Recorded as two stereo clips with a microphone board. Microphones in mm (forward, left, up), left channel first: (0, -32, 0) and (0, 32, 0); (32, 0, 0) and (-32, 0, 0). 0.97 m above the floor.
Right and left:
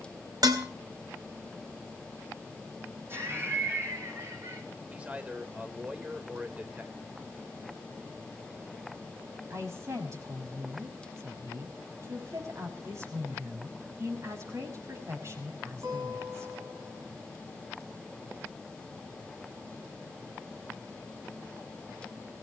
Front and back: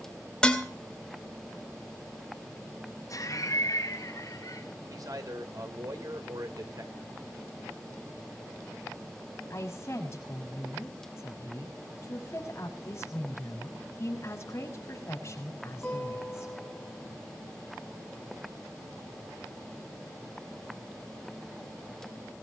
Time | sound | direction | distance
0.4 | dishes clattering | 80° left | 2 m
3.1 | laughter | 40° left | 6.5 m
4.9 | a man speaking | 160° left | 3.5 m
9.5 | a woman speaking | 45° left | 6 m
15.8 | a guitar | 75° left | 5.5 m